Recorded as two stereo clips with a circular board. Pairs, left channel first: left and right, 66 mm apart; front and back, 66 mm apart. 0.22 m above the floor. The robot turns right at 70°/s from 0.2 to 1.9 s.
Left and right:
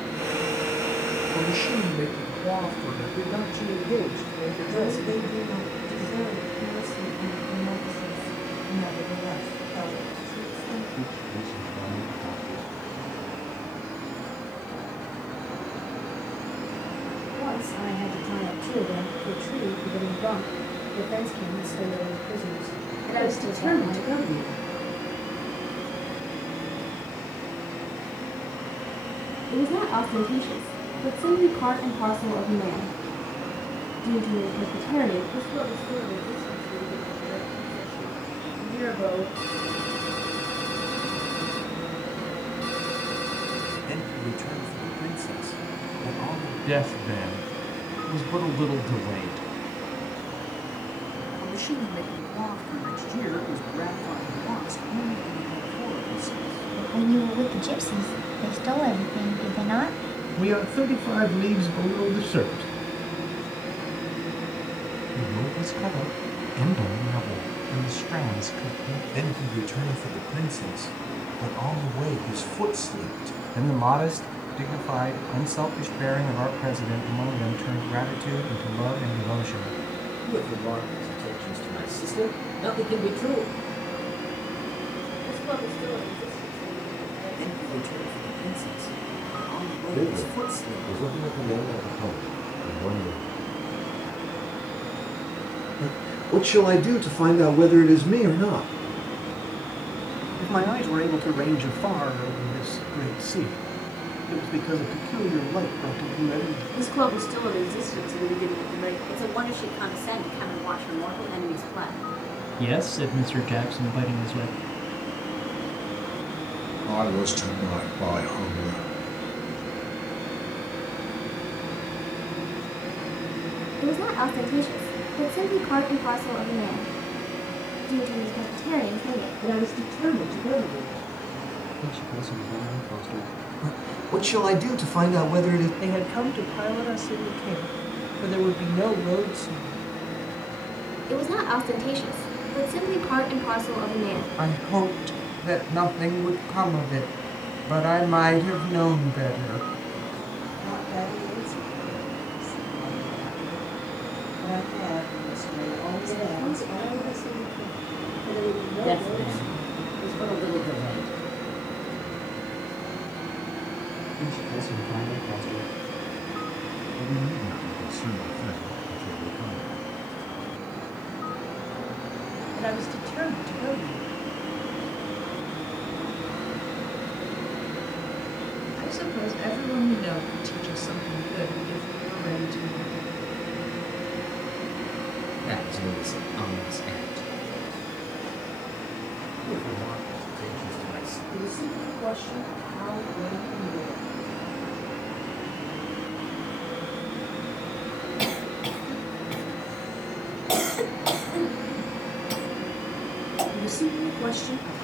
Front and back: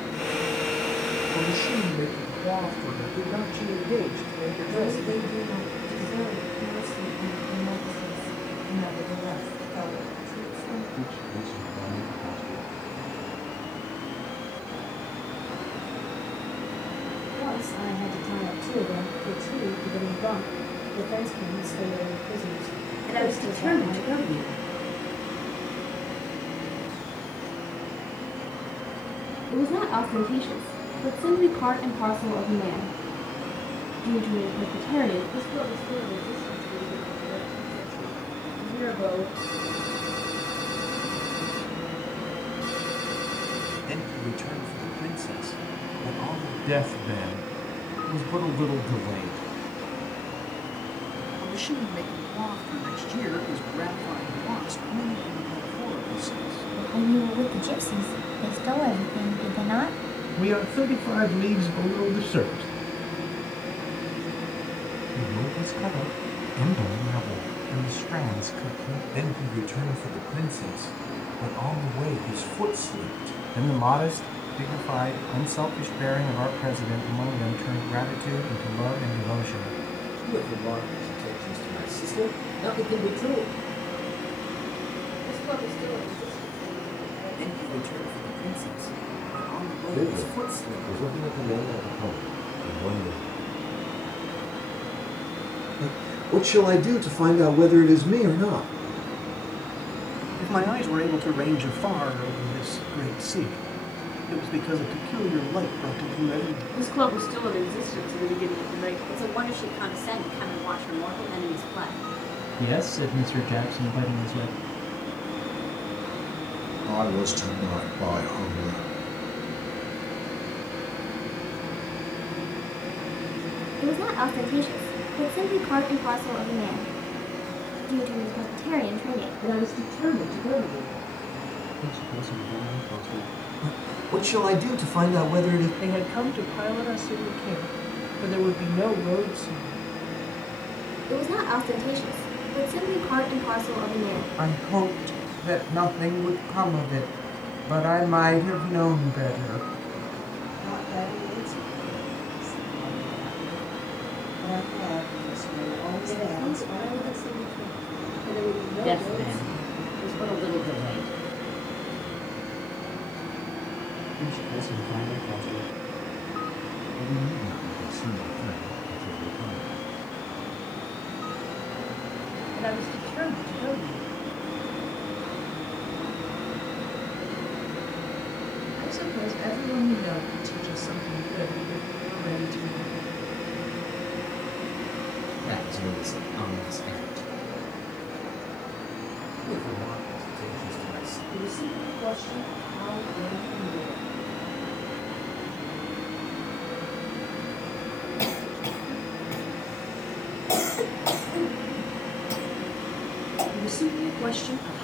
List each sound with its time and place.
1.4 s a man speaking: 10° right, 4.5 m; by 3.0 s 25° left, 4.5 m
3.1 s a man speaking: 140° left, 4 m
4.7 s a woman speaking: 45° left, 5 m
11.0 s a man speaking: 60° left, 2.5 m
17.4 s a woman speaking: 20° left, 6 m
23.1 s a woman speaking: 55° left, 4 m
29.5 s a woman speaking: 55° left, 1.4 m
35.3 s a woman speaking: 10° right, 2.5 m
39.4 s a ringtone: 20° left, 6 m
43.9 s a man speaking: 70° left, 1.8 m
46.7 s a woman speaking: 165° right, 1.6 m
51.4 s a man speaking: 95° left, 1.5 m
56.8 s a woman speaking: 155° right, 1.1 m
60.4 s a man speaking: 40° right, 1.5 m
65.2 s a man speaking: 20° right, 1.3 m
69.1 s a man speaking: 160° left, 1.8 m
73.5 s a man speaking: 30° right, 1.1 m
80.2 s a man speaking: 15° left, 6.5 m
85.2 s a woman speaking: 20° left, 7.5 m
87.4 s a man speaking: 50° left, 1.8 m
89.9 s a man speaking: 155° left, 2.5 m
95.8 s a man speaking: 155° left, 3.5 m
100.4 s a man speaking: 115° left, 1.1 m
106.7 s a woman speaking: 60° left, 2 m
109.1 s a woman speaking: 40° left, 2 m
112.6 s a man speaking: 5° right, 1.6 m
116.9 s a man speaking: 175° left, 3 m
123.8 s a woman speaking: 130° left, 2 m
129.4 s a woman speaking: 5° left, 6 m
131.8 s a man speaking: 10° right, 3 m
133.6 s a man speaking: 170° left, 1.9 m
135.8 s a woman speaking: 155° right, 0.9 m
141.1 s a woman speaking: 170° left, 1.9 m
144.4 s a woman speaking: straight behind, 1.6 m
150.6 s a woman speaking: 40° left, 5.5 m
156.1 s a woman speaking: 50° left, 4 m
158.8 s a woman speaking: 75° left, 1.8 m
164.2 s a man speaking: 45° left, 4.5 m
167.0 s a man speaking: 5° right, 2.0 m
172.6 s a woman speaking: 5° right, 1.2 m
178.8 s a woman speaking: 170° left, 2.5 m
185.4 s a man speaking: 10° left, 3.5 m
189.4 s a man speaking: 15° left, 5.5 m
191.3 s a woman speaking: 25° left, 6 m
198.2 s a cough: 10° left, 2 m
203.5 s a woman speaking: 75° left, 3 m